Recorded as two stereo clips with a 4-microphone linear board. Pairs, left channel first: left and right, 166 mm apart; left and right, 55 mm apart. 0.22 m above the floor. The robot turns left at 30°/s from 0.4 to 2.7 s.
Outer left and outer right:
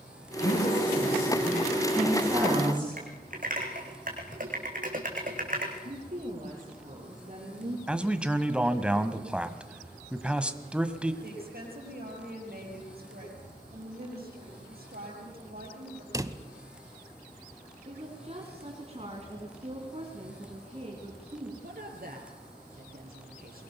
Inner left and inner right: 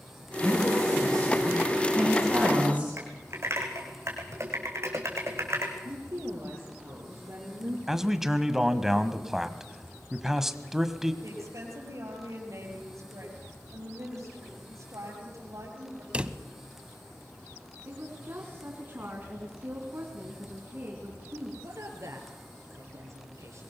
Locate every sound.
0.4 s a woman speaking: 40° left, 7.5 m; by 2.9 s 30° right, 7.5 m
3.0 s typing on a keyboard: 55° right (ahead or behind), 4 m
5.8 s a woman speaking: 50° right (ahead or behind), 5 m
7.9 s a man speaking: 5° right (ahead or behind), 1.2 m
11.2 s a woman speaking: 65° right (ahead or behind), 6.5 m
16.1 s a drawer: 20° right (ahead or behind), 0.8 m
17.9 s a woman speaking: 40° right (ahead or behind), 2.5 m
21.6 s a woman speaking: 65° right (ahead or behind), 4.5 m